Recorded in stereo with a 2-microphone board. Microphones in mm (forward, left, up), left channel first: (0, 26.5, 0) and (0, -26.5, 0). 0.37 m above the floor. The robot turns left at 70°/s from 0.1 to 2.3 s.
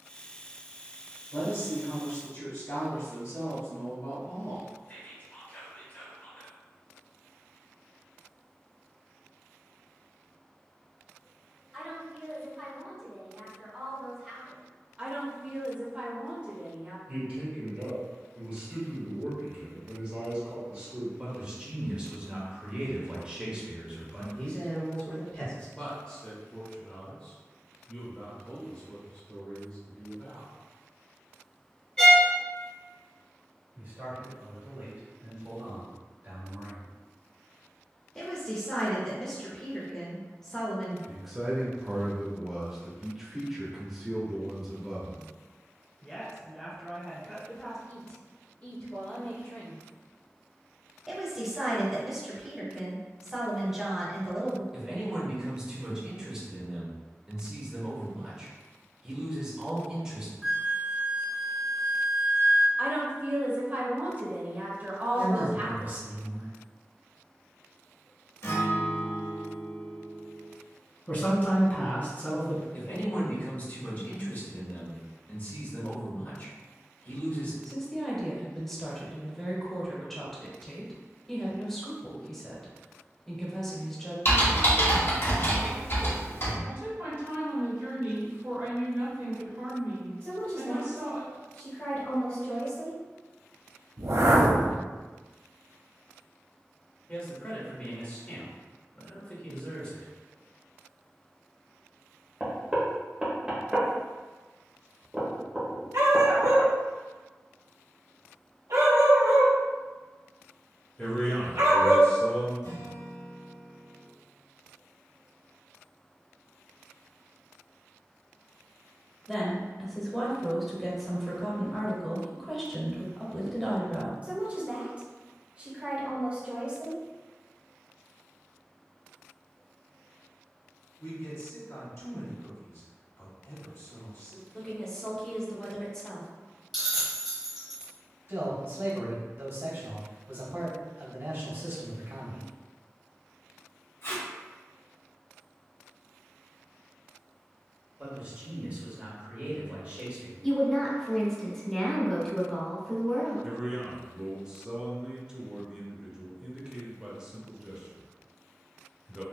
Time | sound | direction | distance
1.3 | a woman speaking | 140° left | 1.6 m
4.9 | whispering | 30° left (ahead or behind) | 1.0 m
11.7 | a woman speaking | centre (ahead or behind) | 1.7 m
15.0 | a woman speaking | 20° right (ahead or behind) | 0.8 m
17.1 | a man speaking | 25° right (ahead or behind) | 1.4 m
21.2 | a man speaking | 20° right (ahead or behind) | 1.0 m
24.3 | a man speaking | 25° left (ahead or behind) | 1.6 m
25.8 | a man speaking | 20° left (ahead or behind) | 1.2 m
32.0 | a violin | 10° left (ahead or behind) | 1.0 m
33.8 | a man speaking | 35° right (ahead or behind) | 2.0 m
38.1 | a woman speaking | 10° left (ahead or behind) | 0.8 m
41.1 | a man speaking | 5° right (ahead or behind) | 0.8 m
46.0 | a woman speaking | 10° left (ahead or behind) | 1.2 m
47.9 | a woman speaking | 35° left (ahead or behind) | 1.3 m
51.1 | a woman speaking | 10° right (ahead or behind) | 1.0 m
54.7 | a man speaking | 10° right (ahead or behind) | 1.2 m
60.4 | a flute | 5° right (ahead or behind) | 0.6 m
62.8 | a woman speaking | 35° right (ahead or behind) | 1.1 m
65.2 | a man speaking | 35° right (ahead or behind) | 1.6 m
68.4 | a guitar | 45° left (ahead or behind) | 0.6 m
71.1 | a man speaking | 30° left (ahead or behind) | 1.6 m
72.7 | a man speaking | 35° left (ahead or behind) | 1.8 m
77.7 | a woman speaking | 5° left (ahead or behind) | 1.1 m
84.2 | typing on a keyboard | 50° left (ahead or behind) | 1.7 m
86.6 | a woman speaking | 35° right (ahead or behind) | 1.3 m
90.2 | a woman speaking | 35° left (ahead or behind) | 1.4 m
94.0 | a whoosh | 65° right (ahead or behind) | 0.5 m
97.1 | a man speaking | 25° left (ahead or behind) | 1.2 m
102.4 | knocking | 10° right (ahead or behind) | 1.1 m
105.9 | a dog barking | 70° right (ahead or behind) | 0.8 m
111.0 | a man speaking | 25° left (ahead or behind) | 1.4 m
112.6 | a guitar | 75° left (ahead or behind) | 1.6 m
119.3 | a woman speaking | centre (ahead or behind) | 1.0 m
124.2 | a woman speaking | 20° right (ahead or behind) | 1.0 m
131.0 | a man speaking | 55° left (ahead or behind) | 1.8 m
134.5 | a woman speaking | 15° left (ahead or behind) | 1.0 m
136.7 | a bell | 5° right (ahead or behind) | 1.0 m
138.3 | a man speaking | 50° right (ahead or behind) | 1.9 m
144.0 | tape being pulled | 50° left (ahead or behind) | 1.5 m
148.0 | a man speaking | 30° right (ahead or behind) | 1.6 m
150.4 | a woman speaking | 5° left (ahead or behind) | 0.8 m
153.4 | a man speaking | 15° right (ahead or behind) | 0.8 m